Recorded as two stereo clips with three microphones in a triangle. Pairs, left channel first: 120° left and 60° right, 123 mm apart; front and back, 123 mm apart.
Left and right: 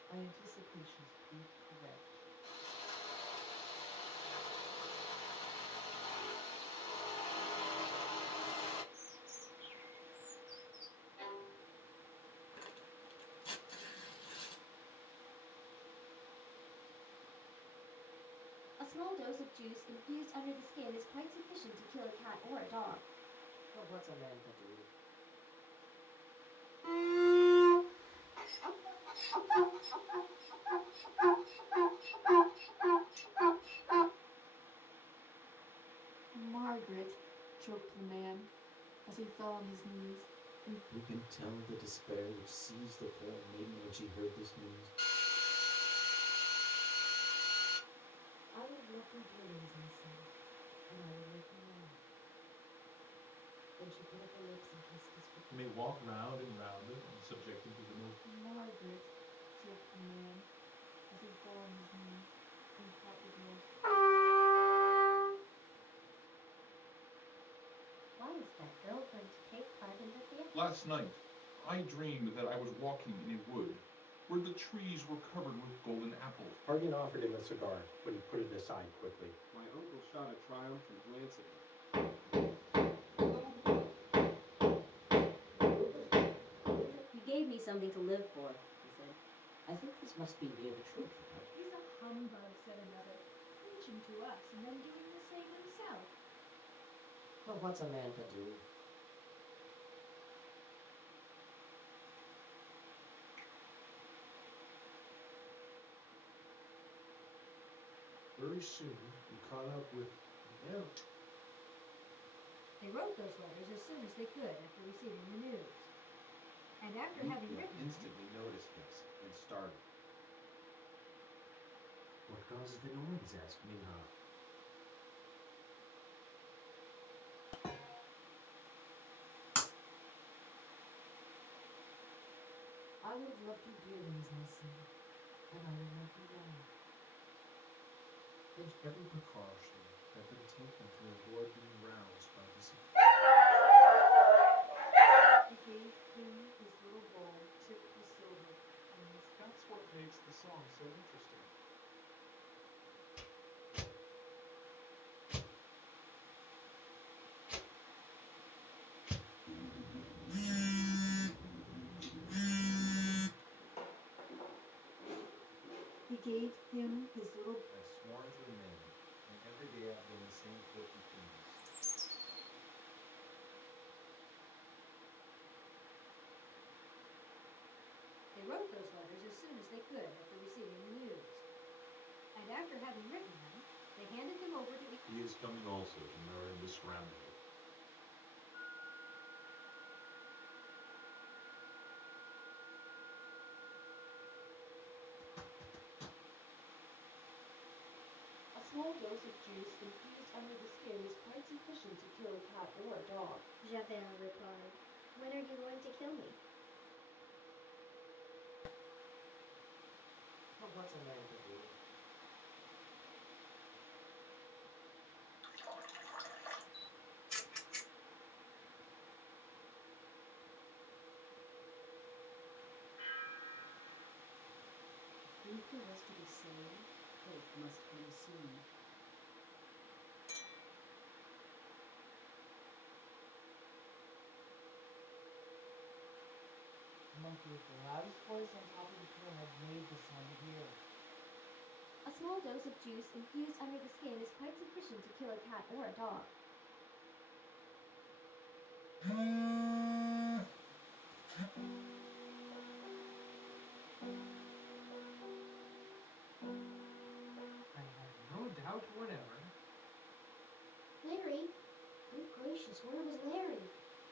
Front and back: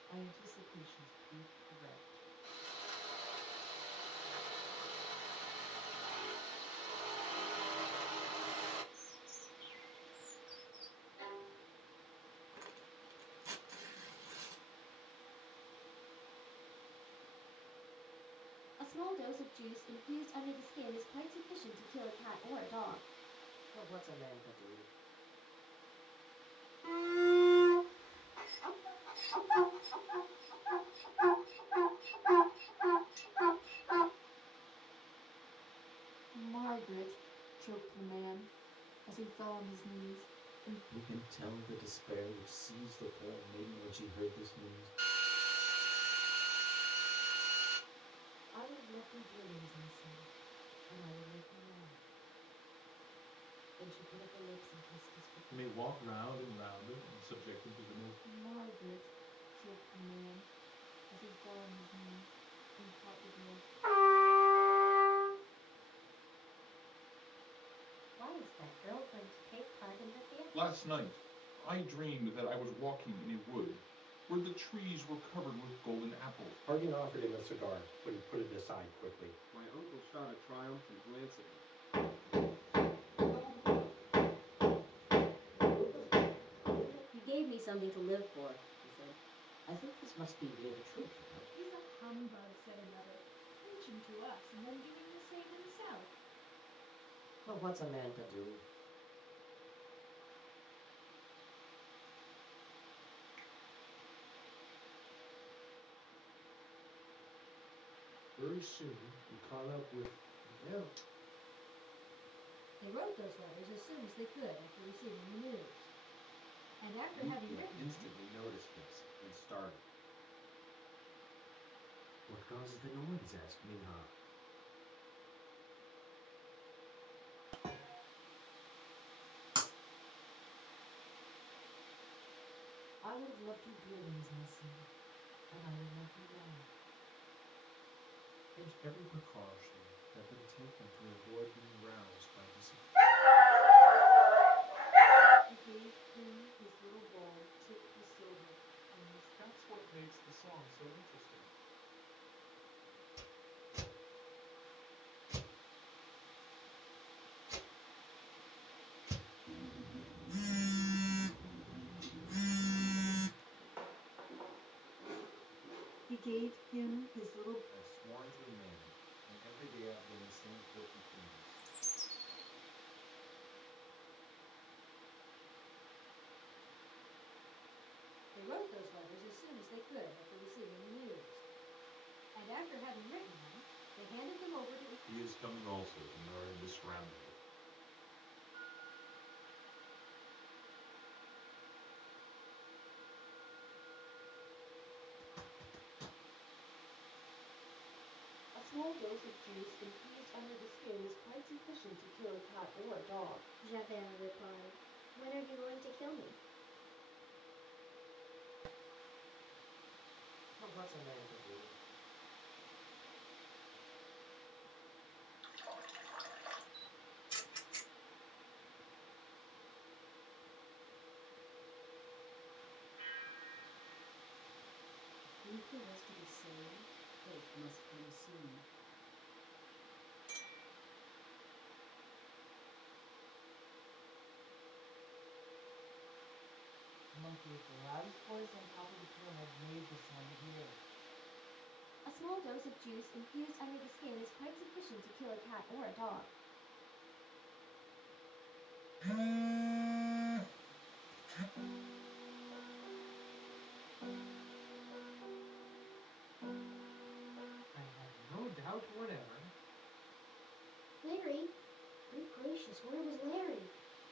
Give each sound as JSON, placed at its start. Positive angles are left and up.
{"t": 0.1, "sound": "a woman speaking", "azimuth_deg": 70, "distance_m": 1.3}
{"t": 2.4, "sound": "sawing", "azimuth_deg": 130, "distance_m": 2.5}
{"t": 8.9, "sound": "a bird", "azimuth_deg": -25, "distance_m": 1.6}
{"t": 11.2, "sound": "a violin", "azimuth_deg": 165, "distance_m": 1.5}
{"t": 12.5, "sound": "tearing paper", "azimuth_deg": 125, "distance_m": 0.7}
{"t": 18.8, "sound": "a woman speaking", "azimuth_deg": -15, "distance_m": 1.3}
{"t": 23.7, "sound": "a man speaking", "azimuth_deg": 105, "distance_m": 1.2}
{"t": 26.8, "sound": "a shout", "azimuth_deg": 30, "distance_m": 1.3}
{"t": 33.2, "sound": "cutlery clinking", "azimuth_deg": 120, "distance_m": 2.5}
{"t": 36.3, "sound": "a woman speaking", "azimuth_deg": 20, "distance_m": 1.1}
{"t": 40.9, "sound": "a man speaking", "azimuth_deg": 120, "distance_m": 2.0}
{"t": 45.0, "sound": "a drill", "azimuth_deg": 115, "distance_m": 2.0}
{"t": 48.5, "sound": "a woman speaking", "azimuth_deg": 130, "distance_m": 2.0}
{"t": 55.5, "sound": "a man speaking", "azimuth_deg": -25, "distance_m": 1.2}
{"t": 58.2, "sound": "a woman speaking", "azimuth_deg": 110, "distance_m": 1.1}
{"t": 63.8, "sound": "a trumpet", "azimuth_deg": 110, "distance_m": 1.0}
{"t": 68.2, "sound": "a woman speaking", "azimuth_deg": -65, "distance_m": 1.3}
{"t": 70.5, "sound": "a man speaking", "azimuth_deg": 130, "distance_m": 1.0}
{"t": 76.7, "sound": "a man speaking", "azimuth_deg": 115, "distance_m": 1.5}
{"t": 79.5, "sound": "a man speaking", "azimuth_deg": 105, "distance_m": 2.0}
{"t": 81.9, "sound": "hammering", "azimuth_deg": -35, "distance_m": 0.7}
{"t": 87.1, "sound": "a woman speaking", "azimuth_deg": 160, "distance_m": 1.6}
{"t": 89.7, "sound": "a man speaking", "azimuth_deg": 0, "distance_m": 1.5}
{"t": 91.5, "sound": "a woman speaking", "azimuth_deg": 155, "distance_m": 1.9}
{"t": 97.5, "sound": "a man speaking", "azimuth_deg": -35, "distance_m": 1.4}
{"t": 103.4, "sound": "a finger snap", "azimuth_deg": 90, "distance_m": 1.6}
{"t": 108.4, "sound": "a man speaking", "azimuth_deg": 125, "distance_m": 1.5}
{"t": 111.0, "sound": "cutlery clinking", "azimuth_deg": 155, "distance_m": 1.3}
{"t": 112.8, "sound": "a woman speaking", "azimuth_deg": 180, "distance_m": 1.3}
{"t": 117.1, "sound": "a man speaking", "azimuth_deg": -5, "distance_m": 1.4}
{"t": 122.3, "sound": "a man speaking", "azimuth_deg": -15, "distance_m": 1.6}
{"t": 127.6, "sound": "a thud", "azimuth_deg": 150, "distance_m": 0.9}
{"t": 129.6, "sound": "breaking glass", "azimuth_deg": -170, "distance_m": 1.0}
{"t": 133.0, "sound": "a woman speaking", "azimuth_deg": 90, "distance_m": 1.4}
{"t": 138.8, "sound": "a man speaking", "azimuth_deg": 70, "distance_m": 1.3}
{"t": 142.9, "sound": "a dog barking", "azimuth_deg": 120, "distance_m": 1.3}
{"t": 145.5, "sound": "a woman speaking", "azimuth_deg": 25, "distance_m": 1.5}
{"t": 149.4, "sound": "a man speaking", "azimuth_deg": 150, "distance_m": 1.4}
{"t": 153.2, "sound": "a whoosh", "azimuth_deg": -135, "distance_m": 0.7}
{"t": 159.5, "sound": "a phone buzzing", "azimuth_deg": 115, "distance_m": 1.2}
{"t": 163.4, "sound": "footsteps", "azimuth_deg": 90, "distance_m": 0.5}
{"t": 166.1, "sound": "a woman speaking", "azimuth_deg": 80, "distance_m": 1.8}
{"t": 167.7, "sound": "a man speaking", "azimuth_deg": -125, "distance_m": 1.6}
{"t": 171.6, "sound": "a bird", "azimuth_deg": 5, "distance_m": 0.7}
{"t": 178.3, "sound": "a woman speaking", "azimuth_deg": 160, "distance_m": 1.3}
{"t": 185.1, "sound": "a man speaking", "azimuth_deg": 120, "distance_m": 2.0}
{"t": 188.5, "sound": "a flute", "azimuth_deg": 35, "distance_m": 1.4}
{"t": 195.2, "sound": "a zipper", "azimuth_deg": 125, "distance_m": 2.0}
{"t": 198.5, "sound": "a woman speaking", "azimuth_deg": 135, "distance_m": 2.5}
{"t": 203.6, "sound": "a woman speaking", "azimuth_deg": 120, "distance_m": 2.0}
{"t": 210.6, "sound": "a man speaking", "azimuth_deg": 140, "distance_m": 1.7}
{"t": 215.4, "sound": "a running tap", "azimuth_deg": 125, "distance_m": 0.7}
{"t": 216.7, "sound": "a camera shutter", "azimuth_deg": 35, "distance_m": 1.1}
{"t": 223.0, "sound": "a bell", "azimuth_deg": 165, "distance_m": 1.7}
{"t": 225.2, "sound": "a woman speaking", "azimuth_deg": 155, "distance_m": 2.0}
{"t": 230.3, "sound": "a clink", "azimuth_deg": 140, "distance_m": 2.0}
{"t": 237.1, "sound": "a woman speaking", "azimuth_deg": -155, "distance_m": 1.2}
{"t": 242.1, "sound": "a woman speaking", "azimuth_deg": 60, "distance_m": 1.1}
{"t": 249.0, "sound": "a phone buzzing", "azimuth_deg": 90, "distance_m": 1.2}
{"t": 251.6, "sound": "a piano", "azimuth_deg": 125, "distance_m": 0.8}
{"t": 257.7, "sound": "a man speaking", "azimuth_deg": 125, "distance_m": 1.3}
{"t": 261.0, "sound": "a woman speaking", "azimuth_deg": 135, "distance_m": 1.6}